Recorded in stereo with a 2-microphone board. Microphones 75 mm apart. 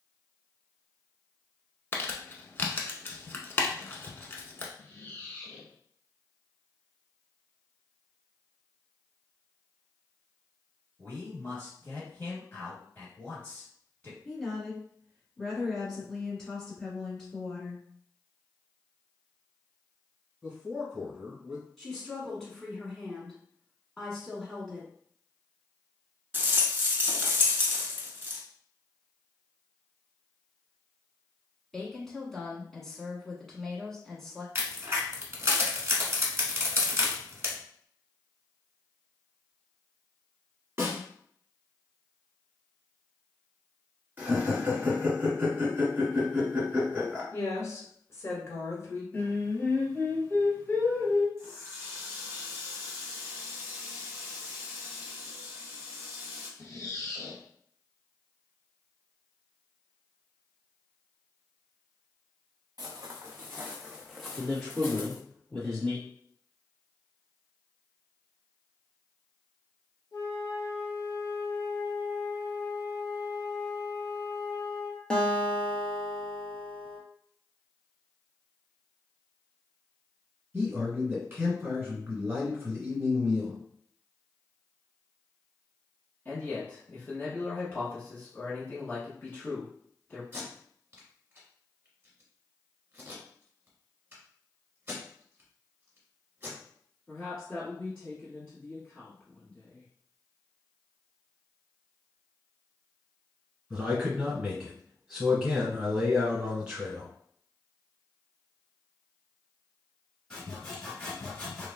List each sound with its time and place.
1.9 s crumpling: 30° left (ahead or behind), 0.6 m
4.8 s a squeak: 25° left (ahead or behind), 0.9 m
11.0 s a man speaking: 20° left (ahead or behind), 2.0 m
14.2 s a woman speaking: 5° left (ahead or behind), 1.9 m
20.4 s a man speaking: 15° right (ahead or behind), 1.3 m
21.8 s a woman speaking: 5° left (ahead or behind), 1.2 m
26.3 s a rattle: 30° right (ahead or behind), 0.7 m
31.7 s a woman speaking: 5° left (ahead or behind), 1.1 m
34.5 s a crack: 35° right (ahead or behind), 0.9 m
40.8 s a snare drum: 30° right (ahead or behind), 1.5 m
44.2 s laughter: 25° right (ahead or behind), 1.4 m
47.3 s a woman speaking: 45° left (ahead or behind), 1.3 m
49.1 s singing: 25° left (ahead or behind), 1.9 m
51.4 s a running tap: 30° right (ahead or behind), 1.6 m
56.6 s a squeak: 50° left (ahead or behind), 1.4 m
62.8 s footsteps: 60° right (ahead or behind), 0.9 m; by 65.2 s 30° left (ahead or behind), 1.2 m
64.4 s a man speaking: 10° left (ahead or behind), 1.7 m
70.1 s a flute: 45° left (ahead or behind), 1.2 m
75.1 s a guitar: 10° left (ahead or behind), 0.8 m
80.5 s a man speaking: 25° right (ahead or behind), 1.9 m
86.2 s a man speaking: 25° left (ahead or behind), 1.1 m
90.3 s tape being pulled: 30° right (ahead or behind), 1.4 m
97.1 s a woman speaking: 20° left (ahead or behind), 1.4 m
103.7 s a man speaking: 10° right (ahead or behind), 1.6 m
110.3 s sawing: 15° left (ahead or behind), 1.6 m